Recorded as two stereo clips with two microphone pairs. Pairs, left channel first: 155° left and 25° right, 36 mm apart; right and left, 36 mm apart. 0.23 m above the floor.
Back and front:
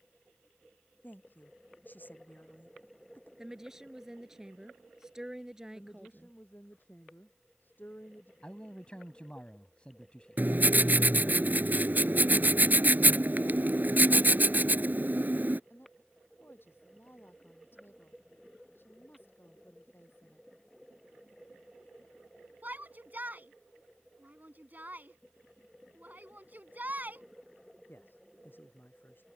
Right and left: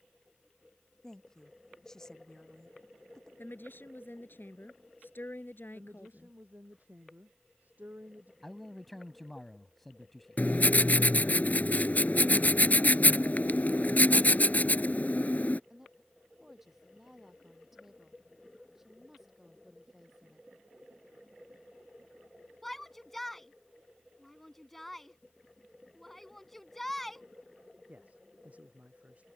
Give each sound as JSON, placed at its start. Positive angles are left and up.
{"t": 1.0, "sound": "a woman speaking", "azimuth_deg": -170}
{"t": 3.4, "sound": "a woman speaking", "azimuth_deg": -100}
{"t": 5.7, "sound": "a woman speaking", "azimuth_deg": 125}
{"t": 8.4, "sound": "a man speaking", "azimuth_deg": 180}
{"t": 10.4, "sound": "writing", "azimuth_deg": -55}
{"t": 15.7, "sound": "a woman speaking", "azimuth_deg": 165}
{"t": 22.6, "sound": "a shout", "azimuth_deg": -10}
{"t": 27.9, "sound": "a man speaking", "azimuth_deg": 135}